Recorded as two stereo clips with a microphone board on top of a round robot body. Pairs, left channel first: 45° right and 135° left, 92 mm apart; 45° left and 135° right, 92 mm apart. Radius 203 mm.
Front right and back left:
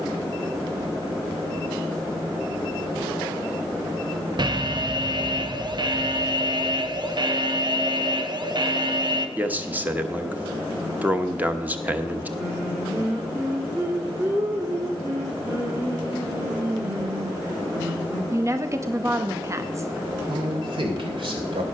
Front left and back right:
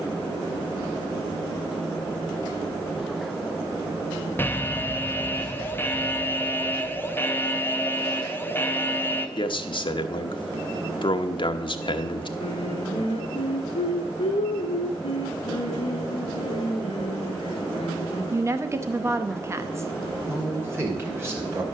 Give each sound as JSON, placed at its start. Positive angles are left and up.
{"t": 4.4, "sound": "an alarm", "azimuth_deg": 110, "distance_m": 1.0}
{"t": 9.4, "sound": "a man speaking", "azimuth_deg": 65, "distance_m": 1.0}
{"t": 12.4, "sound": "singing", "azimuth_deg": 70, "distance_m": 1.3}
{"t": 18.3, "sound": "a woman speaking", "azimuth_deg": 175, "distance_m": 0.8}
{"t": 20.3, "sound": "a man speaking", "azimuth_deg": 160, "distance_m": 3.0}